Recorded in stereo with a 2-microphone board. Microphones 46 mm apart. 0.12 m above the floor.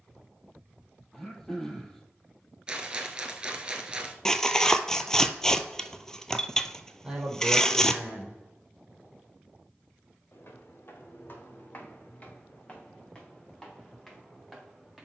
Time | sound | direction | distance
1.1 | throat clearing | 10° left (ahead or behind) | 1.3 m
2.7 | a rattle | 20° right (ahead or behind) | 1.2 m
4.2 | tearing paper | 10° left (ahead or behind) | 0.6 m
7.0 | a man speaking | 10° right (ahead or behind) | 3 m
10.3 | footsteps | 55° left (ahead or behind) | 2.5 m